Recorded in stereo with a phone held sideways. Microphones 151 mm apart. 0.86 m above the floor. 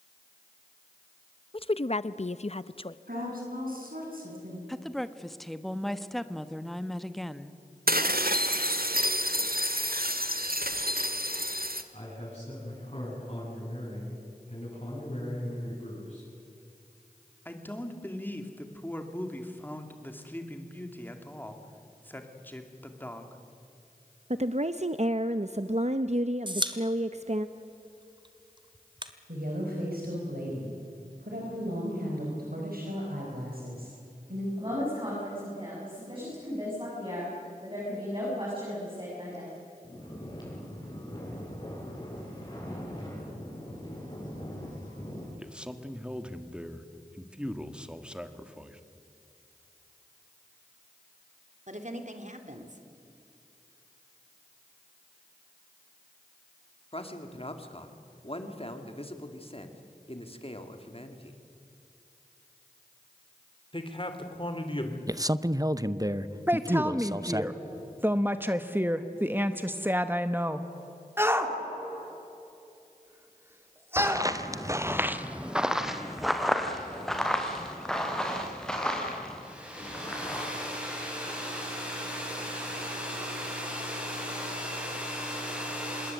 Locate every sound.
1.5 s a woman speaking: 35° left (ahead or behind), 0.7 m
3.1 s a woman speaking: 75° right (ahead or behind), 7.5 m
4.7 s a woman speaking: centre (ahead or behind), 1.0 m
7.9 s dishes clattering: 80° right, 1.7 m
11.9 s a man speaking: 40° left (ahead or behind), 9.5 m
17.4 s a man speaking: 10° left (ahead or behind), 2.5 m
24.3 s a woman speaking: 50° right (ahead or behind), 0.7 m
26.5 s a pop: 30° right (ahead or behind), 1.4 m
29.3 s a woman speaking: 85° right, 5 m
34.6 s a woman speaking: 35° right (ahead or behind), 8 m
39.8 s snoring: 30° left (ahead or behind), 8.5 m
45.4 s a man speaking: 5° right (ahead or behind), 1.7 m
51.7 s a woman speaking: 55° right (ahead or behind), 2.5 m
56.9 s a man speaking: 40° left (ahead or behind), 2.5 m
63.7 s a man speaking: 35° left (ahead or behind), 2.5 m
65.1 s a man speaking: 25° right (ahead or behind), 0.7 m
66.5 s a woman speaking: 15° right (ahead or behind), 0.7 m
71.2 s a shout: 15° right (ahead or behind), 2.5 m
74.0 s footsteps: 20° right (ahead or behind), 1.2 m; by 80.4 s 5° left (ahead or behind), 7 m
79.4 s a hair dryer: 10° right (ahead or behind), 9 m